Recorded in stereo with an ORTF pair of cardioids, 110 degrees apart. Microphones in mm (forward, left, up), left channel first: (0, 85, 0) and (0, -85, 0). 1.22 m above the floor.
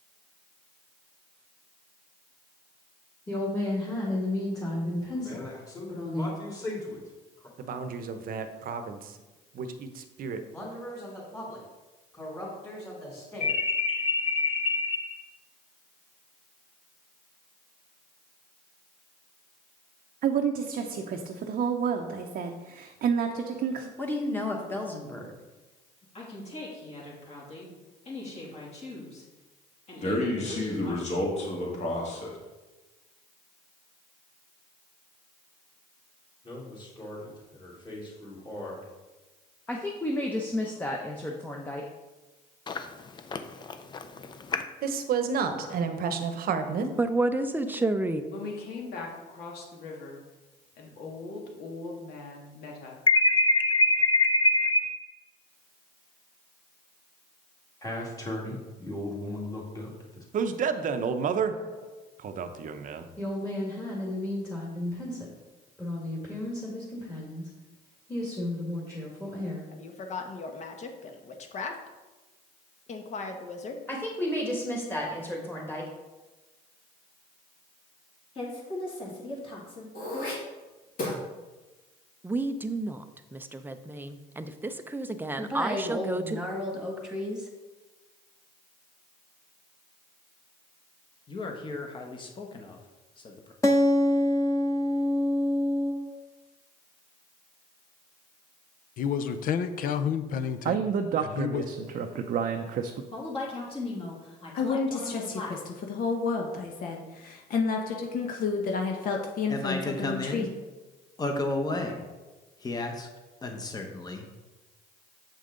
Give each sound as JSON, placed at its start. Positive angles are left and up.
{"t": 3.3, "sound": "a woman speaking", "azimuth_deg": 10, "distance_m": 1.8}
{"t": 5.2, "sound": "a man speaking", "azimuth_deg": 20, "distance_m": 3.0}
{"t": 7.6, "sound": "a man speaking", "azimuth_deg": -55, "distance_m": 0.8}
{"t": 10.5, "sound": "a man speaking", "azimuth_deg": 15, "distance_m": 3.0}
{"t": 13.4, "sound": "an alarm", "azimuth_deg": 55, "distance_m": 3.0}
{"t": 20.2, "sound": "a woman speaking", "azimuth_deg": -55, "distance_m": 0.7}
{"t": 24.0, "sound": "a woman speaking", "azimuth_deg": 10, "distance_m": 1.5}
{"t": 26.1, "sound": "a woman speaking", "azimuth_deg": 40, "distance_m": 3.0}
{"t": 30.0, "sound": "a man speaking", "azimuth_deg": 40, "distance_m": 2.5}
{"t": 36.4, "sound": "a man speaking", "azimuth_deg": 25, "distance_m": 3.0}
{"t": 39.7, "sound": "a woman speaking", "azimuth_deg": 10, "distance_m": 0.8}
{"t": 42.7, "sound": "chewing", "azimuth_deg": 25, "distance_m": 0.5}
{"t": 44.8, "sound": "a woman speaking", "azimuth_deg": -60, "distance_m": 0.9}
{"t": 47.0, "sound": "a woman speaking", "azimuth_deg": -10, "distance_m": 0.5}
{"t": 48.3, "sound": "a woman speaking", "azimuth_deg": 70, "distance_m": 1.9}
{"t": 53.1, "sound": "an alarm", "azimuth_deg": 30, "distance_m": 0.6}
{"t": 57.8, "sound": "a man speaking", "azimuth_deg": 20, "distance_m": 2.0}
{"t": 60.3, "sound": "a man speaking", "azimuth_deg": -50, "distance_m": 0.7}
{"t": 63.2, "sound": "a woman speaking", "azimuth_deg": 10, "distance_m": 1.9}
{"t": 69.7, "sound": "a woman speaking", "azimuth_deg": 45, "distance_m": 1.2}
{"t": 73.9, "sound": "a woman speaking", "azimuth_deg": 10, "distance_m": 2.5}
{"t": 78.3, "sound": "a woman speaking", "azimuth_deg": 30, "distance_m": 2.5}
{"t": 80.0, "sound": "throat clearing", "azimuth_deg": 55, "distance_m": 2.5}
{"t": 82.2, "sound": "a woman speaking", "azimuth_deg": -10, "distance_m": 0.5}
{"t": 85.4, "sound": "a woman speaking", "azimuth_deg": -5, "distance_m": 1.7}
{"t": 91.3, "sound": "a man speaking", "azimuth_deg": 30, "distance_m": 1.2}
{"t": 93.6, "sound": "a guitar", "azimuth_deg": 20, "distance_m": 1.6}
{"t": 99.0, "sound": "a man speaking", "azimuth_deg": 55, "distance_m": 0.6}
{"t": 100.7, "sound": "a man speaking", "azimuth_deg": -50, "distance_m": 0.5}
{"t": 103.1, "sound": "a woman speaking", "azimuth_deg": 35, "distance_m": 2.0}
{"t": 104.6, "sound": "a woman speaking", "azimuth_deg": 55, "distance_m": 1.0}
{"t": 109.5, "sound": "a man speaking", "azimuth_deg": 25, "distance_m": 1.1}